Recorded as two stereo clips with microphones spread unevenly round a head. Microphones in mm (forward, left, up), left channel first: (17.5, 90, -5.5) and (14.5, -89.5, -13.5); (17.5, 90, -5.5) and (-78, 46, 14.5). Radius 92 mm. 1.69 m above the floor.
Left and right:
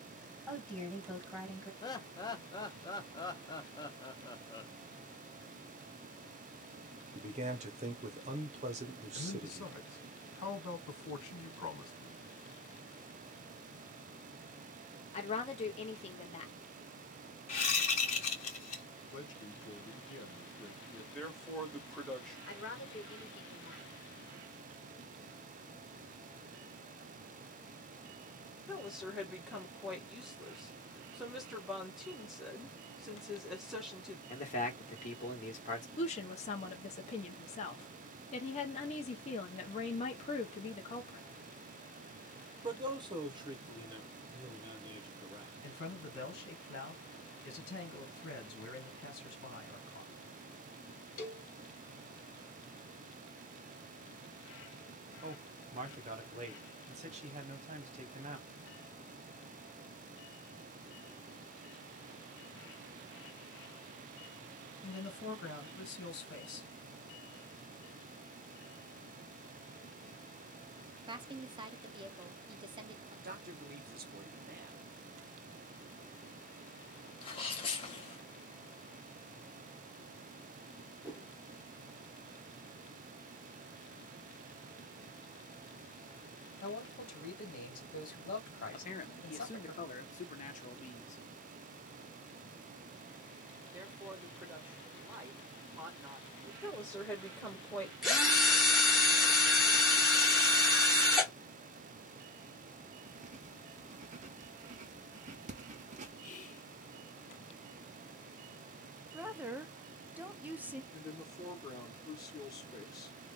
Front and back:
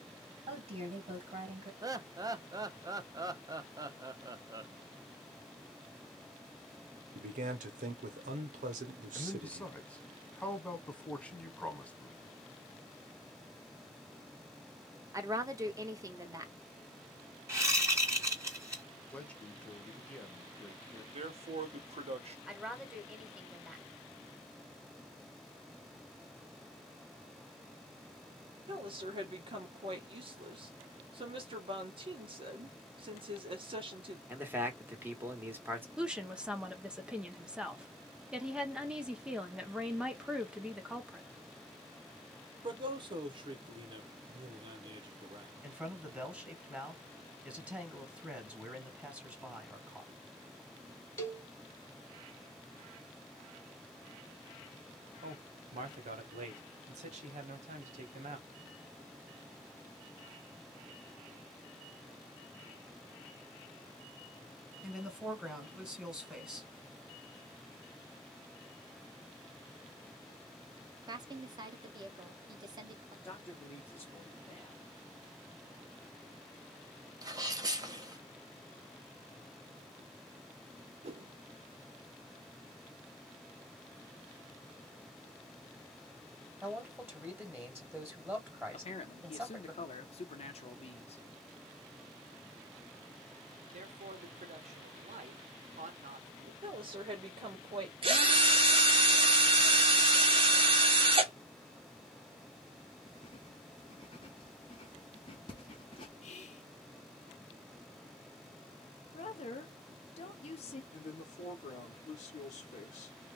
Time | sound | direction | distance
0.5 | a woman speaking | straight behind | 1.5 m
1.8 | laughter | 155° left | 0.7 m
7.2 | a man speaking | 150° right | 0.7 m
9.2 | a man speaking | 105° left | 1.3 m
15.1 | a woman speaking | 150° left | 0.9 m
17.5 | a whoosh | 145° left | 1.6 m
19.1 | a man speaking | 105° left | 1.3 m
21.1 | a man speaking | 175° left | 1.0 m
22.5 | a woman speaking | 125° left | 1.6 m
28.7 | a woman speaking | straight behind | 1.2 m
34.3 | a man speaking | 140° left | 1.4 m
36.0 | a woman speaking | 135° left | 0.7 m
42.6 | a man speaking | 155° right | 0.8 m
45.6 | a man speaking | 125° left | 1.7 m
51.2 | a cowbell | 100° left | 1.5 m
55.2 | a man speaking | 150° right | 0.9 m
64.8 | a woman speaking | 125° left | 1.8 m
71.1 | a woman speaking | 150° right | 0.6 m
73.2 | a man speaking | 60° right | 1.0 m
77.2 | a sneeze | 155° left | 1.4 m
81.0 | a whoosh | 175° right | 0.7 m
86.6 | a man speaking | 130° left | 1.6 m
88.7 | a man speaking | 50° left | 0.9 m
93.7 | a man speaking | 170° right | 0.9 m
96.6 | a woman speaking | 170° left | 1.4 m
98.0 | a drill | straight behind | 1.0 m
103.1 | writing | 40° right | 0.7 m
106.2 | whispering | 40° left | 1.0 m
109.1 | a woman speaking | 10° right | 0.6 m
110.9 | a woman speaking | 20° left | 1.1 m